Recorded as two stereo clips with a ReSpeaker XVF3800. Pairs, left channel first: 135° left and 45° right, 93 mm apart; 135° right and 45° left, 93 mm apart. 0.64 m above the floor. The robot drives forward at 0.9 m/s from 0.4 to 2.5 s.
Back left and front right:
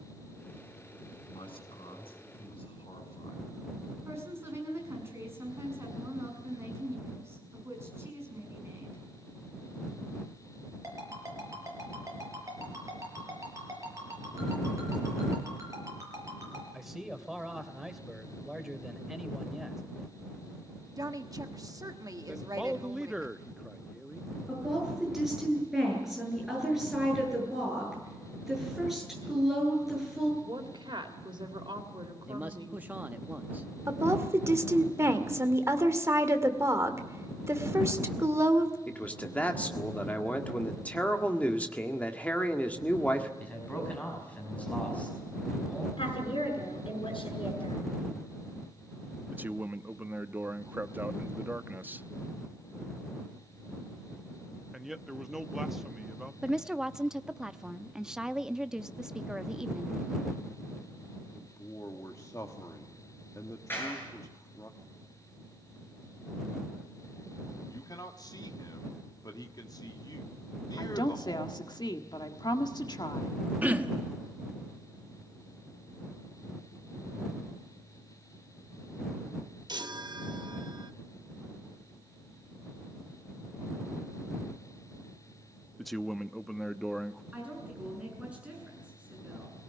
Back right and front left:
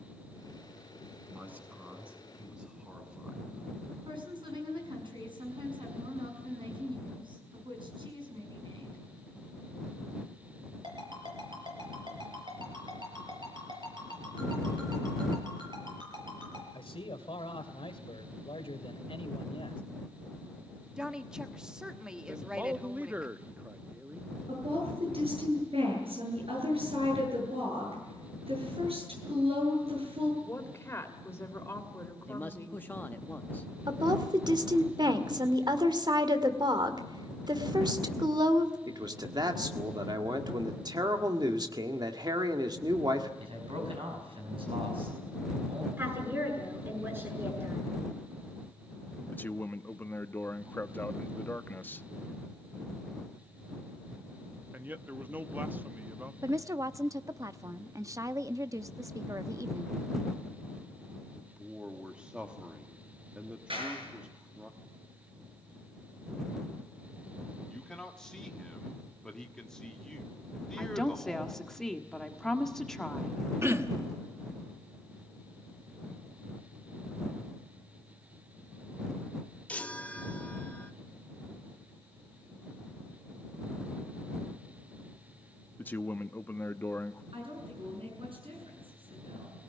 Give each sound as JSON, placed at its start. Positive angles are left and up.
{"t": 1.3, "sound": "a man speaking", "azimuth_deg": 115, "distance_m": 5.5}
{"t": 4.0, "sound": "a woman speaking", "azimuth_deg": 15, "distance_m": 6.5}
{"t": 10.8, "sound": "a ringtone", "azimuth_deg": 10, "distance_m": 6.0}
{"t": 16.7, "sound": "a man speaking", "azimuth_deg": -130, "distance_m": 2.5}
{"t": 21.0, "sound": "a woman speaking", "azimuth_deg": -30, "distance_m": 1.3}
{"t": 22.3, "sound": "a man speaking", "azimuth_deg": 25, "distance_m": 0.6}
{"t": 24.5, "sound": "a woman speaking", "azimuth_deg": 40, "distance_m": 8.5}
{"t": 30.4, "sound": "a woman speaking", "azimuth_deg": -70, "distance_m": 3.0}
{"t": 32.3, "sound": "a man speaking", "azimuth_deg": -90, "distance_m": 0.5}
{"t": 33.9, "sound": "a woman speaking", "azimuth_deg": 10, "distance_m": 1.9}
{"t": 38.9, "sound": "a man speaking", "azimuth_deg": 65, "distance_m": 1.7}
{"t": 43.4, "sound": "a man speaking", "azimuth_deg": 60, "distance_m": 5.0}
{"t": 46.0, "sound": "a woman speaking", "azimuth_deg": 110, "distance_m": 8.5}
{"t": 49.3, "sound": "a man speaking", "azimuth_deg": -90, "distance_m": 0.6}
{"t": 54.7, "sound": "a man speaking", "azimuth_deg": 35, "distance_m": 0.6}
{"t": 56.4, "sound": "a woman speaking", "azimuth_deg": 35, "distance_m": 0.7}
{"t": 61.4, "sound": "a man speaking", "azimuth_deg": 115, "distance_m": 1.3}
{"t": 63.7, "sound": "a clap", "azimuth_deg": 65, "distance_m": 6.5}
{"t": 67.7, "sound": "a man speaking", "azimuth_deg": 145, "distance_m": 1.5}
{"t": 70.8, "sound": "a woman speaking", "azimuth_deg": 140, "distance_m": 1.6}
{"t": 73.6, "sound": "throat clearing", "azimuth_deg": 15, "distance_m": 1.1}
{"t": 79.7, "sound": "a chime", "azimuth_deg": -65, "distance_m": 0.8}
{"t": 85.8, "sound": "a man speaking", "azimuth_deg": -140, "distance_m": 0.5}
{"t": 87.3, "sound": "a woman speaking", "azimuth_deg": 30, "distance_m": 8.0}